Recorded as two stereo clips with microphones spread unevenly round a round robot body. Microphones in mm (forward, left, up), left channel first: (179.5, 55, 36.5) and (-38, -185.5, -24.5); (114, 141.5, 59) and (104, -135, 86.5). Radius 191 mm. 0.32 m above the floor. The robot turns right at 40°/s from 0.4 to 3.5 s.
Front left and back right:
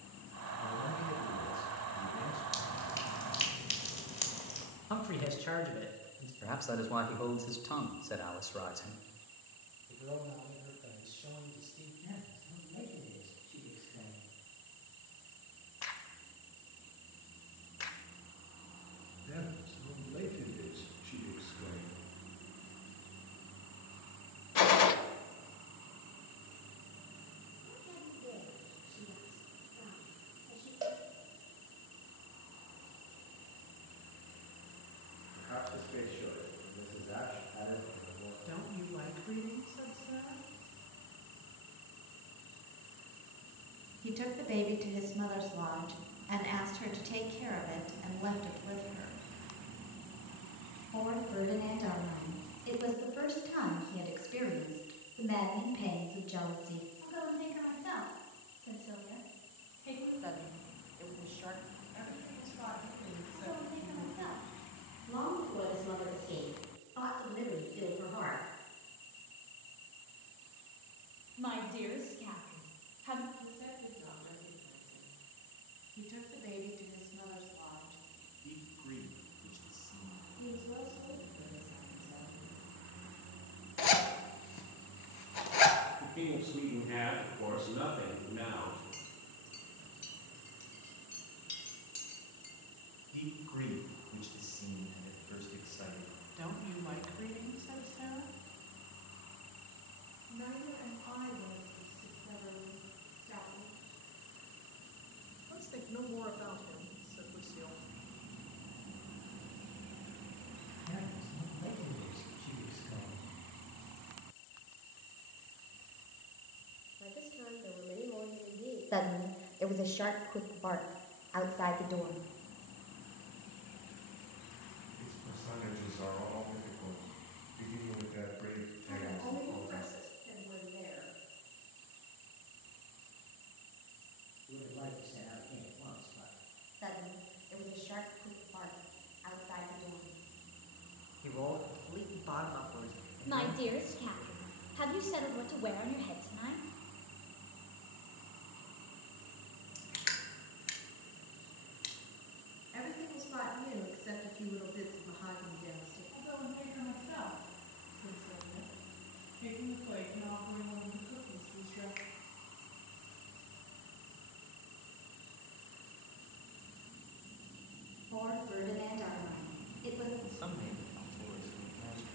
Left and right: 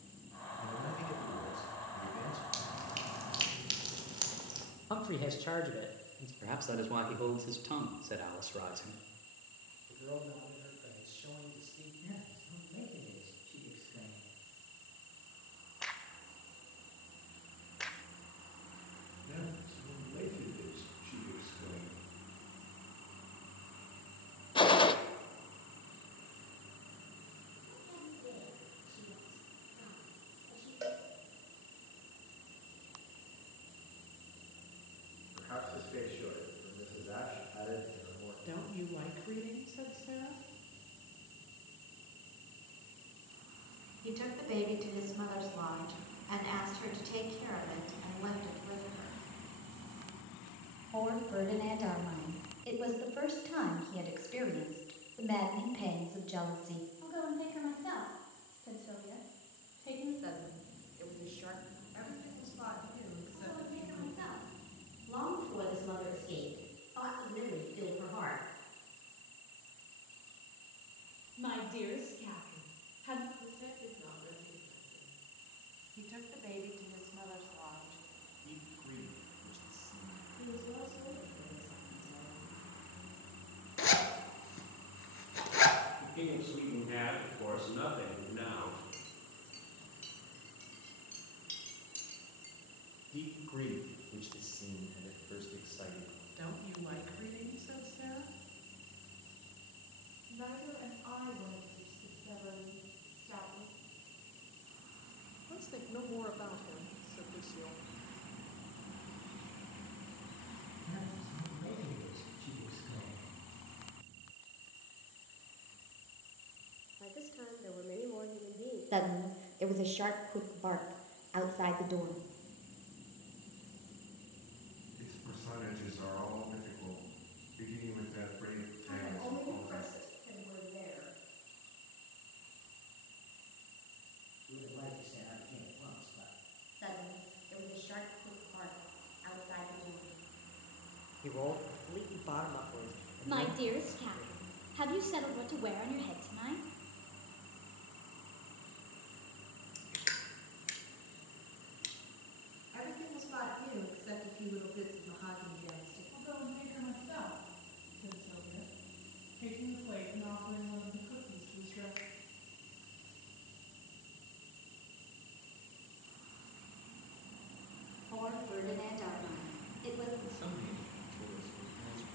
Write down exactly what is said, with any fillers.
Humphrey has charge of it. Perhaps that is why he holds his tongue, said Alice, rising. The girl nodded her face, showing distinct... Yes, how wicked it is, she exclaimed. Yes, how late it is, she exclaimed. What have you there? She asked, frowning, as she picked... Perhaps his face showed it, for Missus Ashe added in a more... Don't you like reading? Said Sarah. He took the baby to his mother's lodge and asked her to take care of it and left it with her. For Ferdinand Armine, it was the first time he had experienced the maddening pangs of jealousy. I'll go and take her myself, said Sylvia. Taking the study, it was sharp. Everything was fine. I'll go and take her myself. Long before this mother escaped, thoughts of liberty filled her heart. My dearest Catherine, have you accepted not recognizing? He took the baby to his mother's lodge. Deep grief which the scene. He was well spoken for this, I can tell you. The King of Sweden had, of course, nothing now. Deep grief which the scene had at first excited. Don't you like reading? Said Sarah. Neither am I one of you, said Beverly, stoutly. Let's think no more about him, said Lucille. Heavens, how late it is, she exclaimed. By this time, there were many more human beings. Suddenly, there was a sharp, quick bark outside the door. Its personages are all difficult, beginning with that brave protagonist. Only you press it, and we're there. We would have liked to set out again at once, but... Suddenly, there was a sharp, quick bark outside the door. He rolled completely bottom upwards. My dearest Catherine, have you settled what to wear on your head tonight? Everything was quite new, except a few little bits of mahogany downstairs. I'll go and take her myself, said Sylvia, taking the plate and offering one of the cookies to his dress. For Ferdinand Armine, it was... Some names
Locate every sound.
0.6 s a man speaking: 30° left, 3 m; by 2.4 s 105° left, 3 m
2.5 s dripping: 60° right, 1.6 m; by 4.7 s 25° right, 1.6 m
4.9 s a man speaking: 35° left, 0.9 m
6.4 s a man speaking: 45° right, 0.9 m
9.9 s a man speaking: 70° right, 1.6 m
12.0 s a man speaking: 110° left, 4.5 m
15.8 s a crack: 5° left, 0.7 m
19.3 s a man speaking: 35° right, 4.5 m
24.6 s a gunshot: 20° left, 0.6 m
27.6 s a woman speaking: 140° left, 3.5 m
30.8 s a cowbell: 170° right, 1.2 m
35.4 s a man speaking: 100° left, 4 m
38.5 s a woman speaking: 85° left, 1.0 m
44.0 s a woman speaking: 75° right, 2 m
50.9 s a woman speaking: 5° left, 3 m
57.0 s a woman speaking: 15° left, 1.8 m
60.2 s a woman speaking: 55° right, 1.8 m
61.9 s a woman speaking: 80° left, 1.8 m
63.3 s a woman speaking: 60° right, 1.5 m
65.1 s a woman speaking: 125° left, 4 m
71.4 s a woman speaking: 125° left, 1.3 m
73.3 s a woman speaking: 100° left, 4 m
76.0 s a woman speaking: 5° right, 2 m
78.4 s a man speaking: 20° right, 2.5 m
80.4 s a woman speaking: 115° left, 3.5 m
83.8 s a zipper: 40° left, 1.1 m
86.0 s a man speaking: 140° left, 4.5 m
88.9 s a clink: 5° left, 3 m
93.1 s a man speaking: 30° left, 1.8 m
96.4 s a woman speaking: 50° right, 1.9 m
100.3 s a woman speaking: 15° right, 3 m
105.5 s a woman speaking: 70° left, 1.0 m
110.9 s a man speaking: 40° left, 3 m
117.0 s a woman speaking: 135° left, 0.8 m
118.9 s a woman speaking: 50° right, 0.9 m
125.0 s a man speaking: 70° left, 2.5 m
128.9 s a woman speaking: 115° left, 4 m
134.5 s a man speaking: 125° left, 3 m
136.8 s a woman speaking: 45° left, 3 m
141.2 s a man speaking: 50° left, 1.2 m
143.2 s a woman speaking: 30° right, 0.9 m
149.8 s crushing: 25° left, 1.2 m
152.7 s a woman speaking: 50° right, 4.5 m
156.1 s a woman speaking: 110° left, 4.5 m
162.0 s a finger snap: 100° left, 0.9 m
168.1 s a woman speaking: straight ahead, 3.5 m
170.2 s a man speaking: 50° right, 1.5 m